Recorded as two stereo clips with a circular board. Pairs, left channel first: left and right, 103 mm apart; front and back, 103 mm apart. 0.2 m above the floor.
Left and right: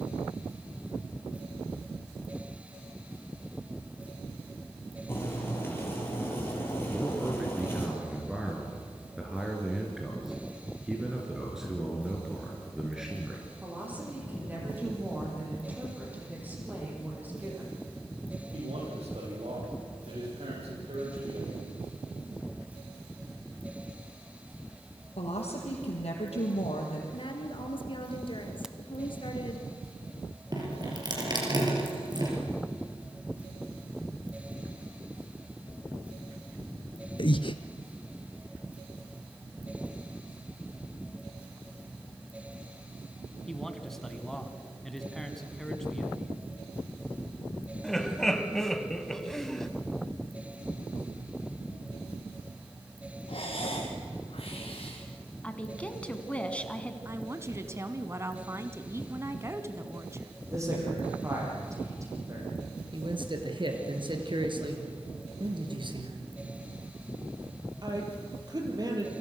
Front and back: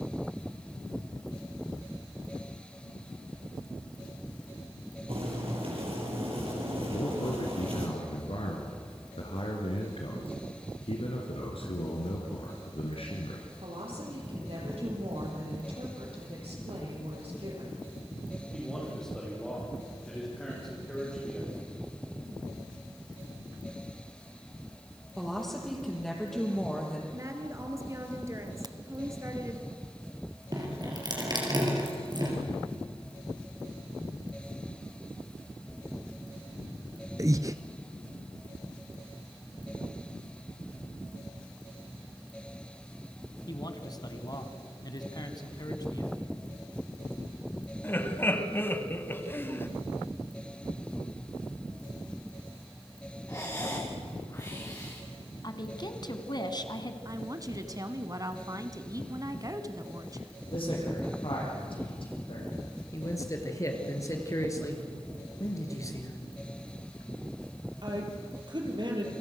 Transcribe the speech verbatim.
Even of those who own no part of the machinery. Philosophy can never do more than interpret and explain what is given. He wanted to study law, and his parents encouraged him. Philosophy can never do more than... Maddened almost beyond endurance, Tony started... He wanted to study law, and his parents encouraged him. I begin to wish I had. I want you to tell me what I'll find to eat when I go to the orchard. The secretary fired. He winced at the hit, then said curiously, "When did you see her?" I couldn't manage.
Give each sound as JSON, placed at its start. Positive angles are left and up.
{"t": 5.1, "sound": "boiling", "azimuth_deg": 155, "distance_m": 6.5}
{"t": 6.9, "sound": "a man speaking", "azimuth_deg": -5, "distance_m": 3.0}
{"t": 13.6, "sound": "a woman speaking", "azimuth_deg": -165, "distance_m": 8.5}
{"t": 18.5, "sound": "a man speaking", "azimuth_deg": -85, "distance_m": 10.0}
{"t": 25.2, "sound": "a woman speaking", "azimuth_deg": 85, "distance_m": 6.0}
{"t": 27.1, "sound": "a woman speaking", "azimuth_deg": 120, "distance_m": 3.0}
{"t": 28.6, "sound": "a crack", "azimuth_deg": -170, "distance_m": 0.5}
{"t": 30.5, "sound": "dripping", "azimuth_deg": -135, "distance_m": 5.0}
{"t": 37.2, "sound": "breathing", "azimuth_deg": 125, "distance_m": 0.8}
{"t": 43.5, "sound": "a man speaking", "azimuth_deg": 5, "distance_m": 2.0}
{"t": 47.8, "sound": "laughter", "azimuth_deg": 10, "distance_m": 1.5}
{"t": 53.3, "sound": "breathing", "azimuth_deg": 60, "distance_m": 5.0}
{"t": 55.4, "sound": "a woman speaking", "azimuth_deg": 15, "distance_m": 2.0}
{"t": 57.0, "sound": "a woman speaking", "azimuth_deg": -145, "distance_m": 1.6}
{"t": 60.5, "sound": "a man speaking", "azimuth_deg": -30, "distance_m": 8.5}
{"t": 62.9, "sound": "a man speaking", "azimuth_deg": -55, "distance_m": 3.5}
{"t": 67.8, "sound": "a woman speaking", "azimuth_deg": -140, "distance_m": 4.5}